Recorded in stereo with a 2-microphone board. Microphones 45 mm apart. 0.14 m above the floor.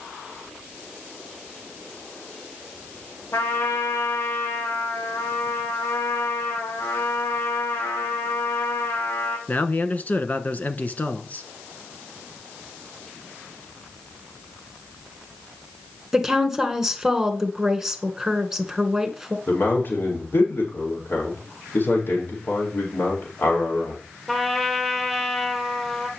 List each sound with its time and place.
3.3 s a trumpet: 80° left, 3.5 m
9.5 s a man speaking: 40° left (ahead or behind), 1.2 m
16.1 s a woman speaking: 5° right (ahead or behind), 1.9 m
19.5 s a man speaking: 50° left (ahead or behind), 6.5 m
24.3 s a trumpet: 5° left (ahead or behind), 2 m